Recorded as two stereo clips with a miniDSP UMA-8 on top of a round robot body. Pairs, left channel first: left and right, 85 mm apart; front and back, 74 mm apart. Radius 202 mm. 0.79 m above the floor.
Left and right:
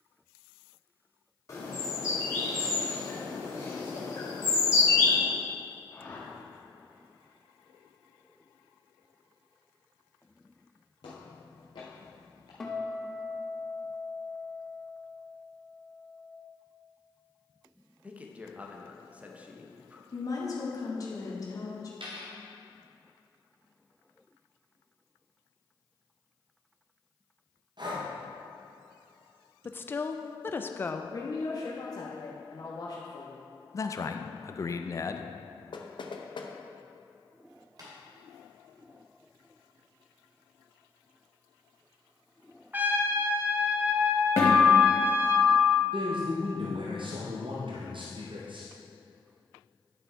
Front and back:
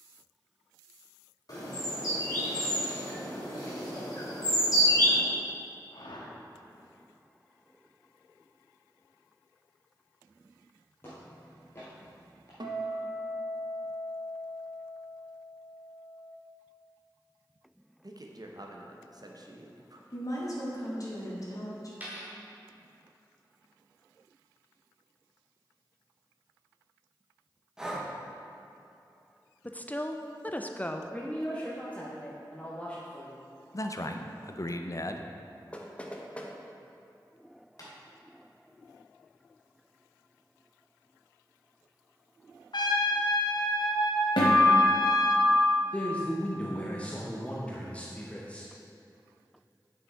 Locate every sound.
1.5 s a bird: 35° left, 3 m
5.9 s a whoosh: 20° left, 1.1 m
11.0 s footsteps: 65° left, 1.6 m; by 12.5 s 50° left, 0.9 m
12.6 s a guitar: 175° left, 1.1 m
18.0 s a man speaking: 160° right, 1.2 m
20.1 s a woman speaking: 40° left, 1.6 m
22.0 s a dropped coin: 110° right, 1.3 m
27.8 s breathing: 100° right, 1.5 m
29.6 s a woman speaking: 50° left, 0.7 m
31.1 s a woman speaking: 70° left, 1.2 m
33.7 s a man speaking: 40° left, 0.7 m
35.7 s knocking: 70° left, 0.9 m
37.8 s tapping: 45° right, 2.5 m
42.7 s a trumpet: 20° right, 0.9 m
44.4 s a guitar: 30° left, 1.0 m
45.9 s a man speaking: 75° right, 1.0 m